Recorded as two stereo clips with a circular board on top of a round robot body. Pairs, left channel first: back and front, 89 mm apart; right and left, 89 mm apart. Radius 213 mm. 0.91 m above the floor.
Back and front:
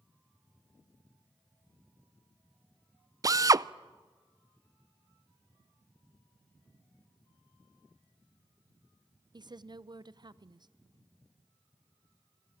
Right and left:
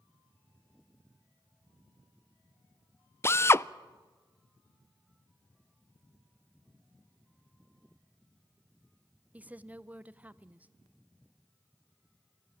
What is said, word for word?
He says no word of happiness.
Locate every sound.
3.2 s a drill: 35° right, 0.6 m
9.3 s a woman speaking: 20° left, 1.0 m